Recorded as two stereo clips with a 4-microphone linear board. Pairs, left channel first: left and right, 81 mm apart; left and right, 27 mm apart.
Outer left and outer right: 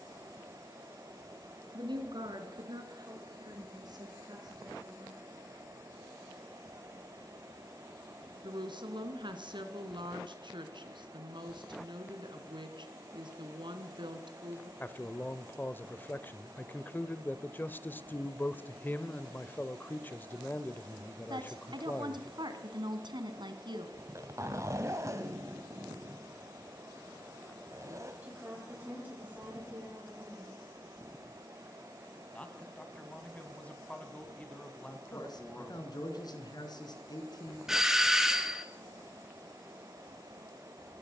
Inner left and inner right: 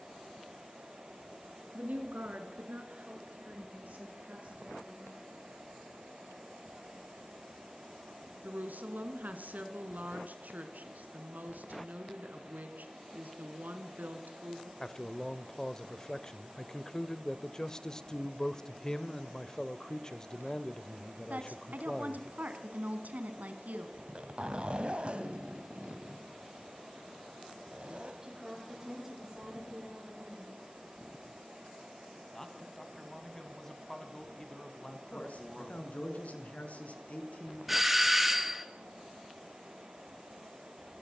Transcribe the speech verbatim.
The new guard could not help turning sympathetically. Jerusalem has several large churches, the most noted of which is the one built over. After a long pause of reflection, I concluded that the justice due both to him and my fellow creatures demanded of me that but I should comply. I don't want to part with an old tenant like you. She crossed the tent to the side of the other room. Not that Doctor Monaghan was a prodigal either of laughter or... I found villages and houses eighteen...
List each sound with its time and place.
1.7 s a woman speaking: 65° right (ahead or behind), 3.5 m; by 5.2 s 50° right (ahead or behind), 8 m
8.4 s a woman speaking: 75° right (ahead or behind), 3 m
14.8 s a man speaking: 25° left (ahead or behind), 0.9 m
21.3 s a woman speaking: 65° right (ahead or behind), 2.5 m
24.0 s a zipper: 40° right (ahead or behind), 1.8 m
28.2 s a woman speaking: 20° right (ahead or behind), 9.5 m
32.3 s a man speaking: 15° left (ahead or behind), 2.5 m
34.9 s a man speaking: 55° left (ahead or behind), 3.5 m
37.7 s a doorbell: 5° right (ahead or behind), 1.9 m